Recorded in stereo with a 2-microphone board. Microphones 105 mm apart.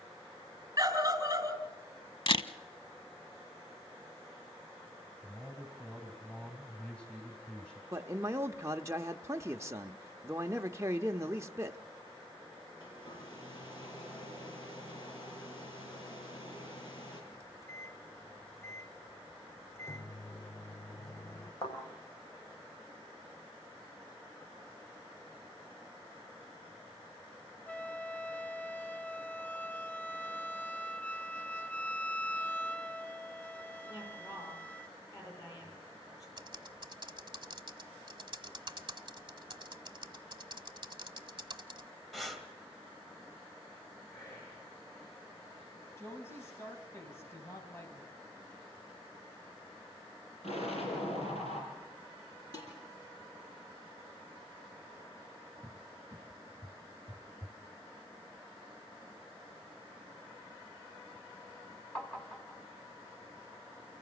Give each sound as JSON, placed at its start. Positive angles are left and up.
{"t": 0.8, "sound": "a scream", "side_deg": -35, "distance_m": 3.0}
{"t": 2.3, "sound": "a camera shutter", "side_deg": 55, "distance_m": 0.8}
{"t": 5.2, "sound": "a man speaking", "side_deg": 10, "distance_m": 2.5}
{"t": 7.9, "sound": "a man speaking", "side_deg": -30, "distance_m": 0.7}
{"t": 12.8, "sound": "a hair dryer", "side_deg": 50, "distance_m": 7.0}
{"t": 17.3, "sound": "a microwave", "side_deg": 25, "distance_m": 0.6}
{"t": 21.6, "sound": "a thud", "side_deg": 40, "distance_m": 9.5}
{"t": 27.7, "sound": "a flute", "side_deg": 15, "distance_m": 0.7}
{"t": 33.9, "sound": "a woman speaking", "side_deg": 35, "distance_m": 9.5}
{"t": 36.4, "sound": "typing on a keyboard", "side_deg": -45, "distance_m": 1.0}
{"t": 42.1, "sound": "breathing", "side_deg": 0, "distance_m": 2.0}
{"t": 44.1, "sound": "whispering", "side_deg": 30, "distance_m": 6.5}
{"t": 46.0, "sound": "a woman speaking", "side_deg": 25, "distance_m": 3.5}
{"t": 50.4, "sound": "an explosion", "side_deg": 80, "distance_m": 8.5}
{"t": 52.5, "sound": "dishes clattering", "side_deg": 40, "distance_m": 7.5}
{"t": 55.6, "sound": "a cupboard door", "side_deg": -40, "distance_m": 2.0}
{"t": 62.0, "sound": "tapping", "side_deg": 10, "distance_m": 1.7}